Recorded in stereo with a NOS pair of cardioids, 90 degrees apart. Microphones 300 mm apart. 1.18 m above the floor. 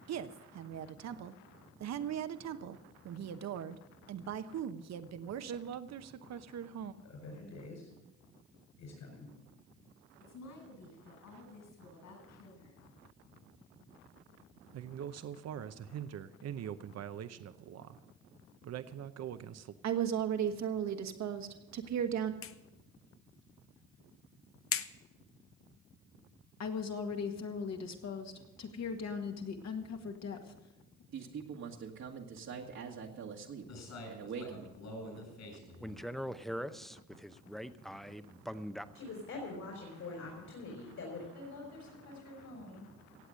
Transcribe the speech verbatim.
His Henrietta Temple, the Henrietta Temple whom he adored and by whom he had been worshipped. They loved their sequestered home. A better days is coming. It's my belief that all this will about kill her. I can go so far as to hinder any open violation of the law, but I cannot go against the law. I was already thoroughly disposed to peer down. I was already thoroughly disposed to peer down into the uncovered depth. These people must have come into sight as I fell asleep the sight and awakened me. Low in the face. When General Harris, with his right eye bunged up, he was ever watching for an opportunity that would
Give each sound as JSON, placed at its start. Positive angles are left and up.
{"t": 0.1, "sound": "a woman speaking", "azimuth_deg": -60, "distance_m": 0.9}
{"t": 5.5, "sound": "a woman speaking", "azimuth_deg": -60, "distance_m": 0.9}
{"t": 7.0, "sound": "a man speaking", "azimuth_deg": 65, "distance_m": 8.0}
{"t": 10.2, "sound": "a woman speaking", "azimuth_deg": 70, "distance_m": 7.5}
{"t": 14.7, "sound": "a man speaking", "azimuth_deg": -55, "distance_m": 0.7}
{"t": 19.8, "sound": "a woman speaking", "azimuth_deg": -65, "distance_m": 1.5}
{"t": 22.4, "sound": "a clap", "azimuth_deg": 50, "distance_m": 0.7}
{"t": 26.6, "sound": "a woman speaking", "azimuth_deg": 65, "distance_m": 2.0}
{"t": 31.1, "sound": "a man speaking", "azimuth_deg": -65, "distance_m": 1.7}
{"t": 33.7, "sound": "a man speaking", "azimuth_deg": 65, "distance_m": 7.5}
{"t": 35.8, "sound": "a man speaking", "azimuth_deg": 0, "distance_m": 0.7}
{"t": 39.0, "sound": "a woman speaking", "azimuth_deg": 60, "distance_m": 4.0}
{"t": 41.3, "sound": "a woman speaking", "azimuth_deg": 70, "distance_m": 8.0}